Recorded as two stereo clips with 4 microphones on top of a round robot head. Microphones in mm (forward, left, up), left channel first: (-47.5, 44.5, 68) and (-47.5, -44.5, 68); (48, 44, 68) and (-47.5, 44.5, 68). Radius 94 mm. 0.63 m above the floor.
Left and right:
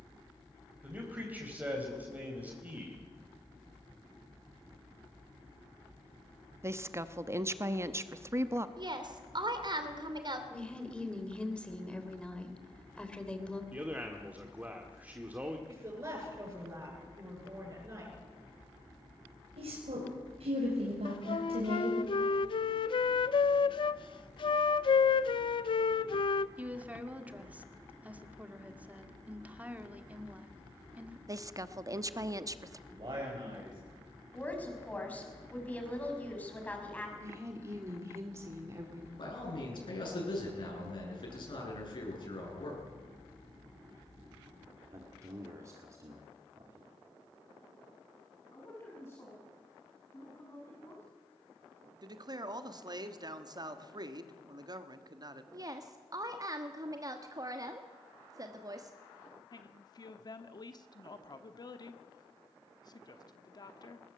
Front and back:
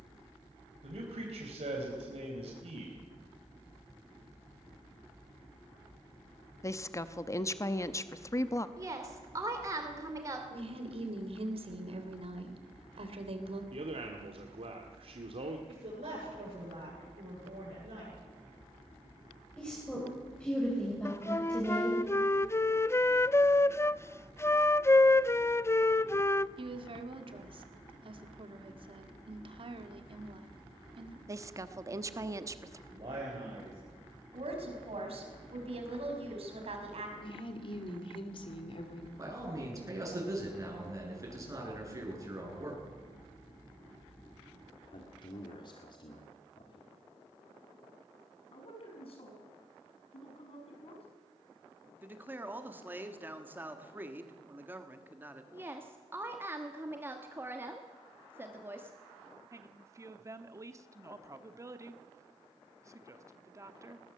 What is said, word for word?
The new creature says its name is Eve. They scuffled inch by inch for three blocks. Yes, I am coming up. They had evening hymn singing every night after they blew. The other animals are glad. She was always... The leftover lab were born at night. He spoke beautifully about Captain A. He was very well dressed, as the porter had said, entirely in black. And they scuffled inch by inch for three. Lionized. Words, of course, would be of little use without the act. I had evening hymn singing every... By all means, pay us a visit now and then if it does not interfere with your own work. That's disgusting. To declare all the slaves down south freed when the government could not... Yes, I am coming out, Coronel, said the voice. Hanging a few of them, at least, in all probability, suggested the doctor.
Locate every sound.
0.8 s a man speaking: 160° right, 4 m
6.6 s a woman speaking: 45° right, 0.9 m
8.8 s a woman speaking: 120° right, 3 m
10.5 s a woman speaking: 170° left, 3.5 m
13.7 s a man speaking: 160° right, 1.8 m
15.7 s a woman speaking: 150° right, 9 m
19.6 s a woman speaking: 80° right, 4.5 m
21.1 s a flute: 65° left, 0.5 m
26.6 s a woman speaking: 160° right, 1.9 m
31.3 s a woman speaking: 130° right, 1.1 m
32.9 s a man speaking: 130° right, 4.5 m
34.3 s a woman speaking: 165° left, 5.5 m
37.2 s a woman speaking: 30° right, 2.5 m
39.2 s a man speaking: 125° left, 9.5 m
44.9 s a man speaking: 35° right, 2.0 m
48.5 s a man speaking: 20° left, 6.5 m
52.0 s a man speaking: 115° right, 1.6 m
55.5 s a woman speaking: 120° right, 1.4 m
59.5 s a woman speaking: 125° left, 1.3 m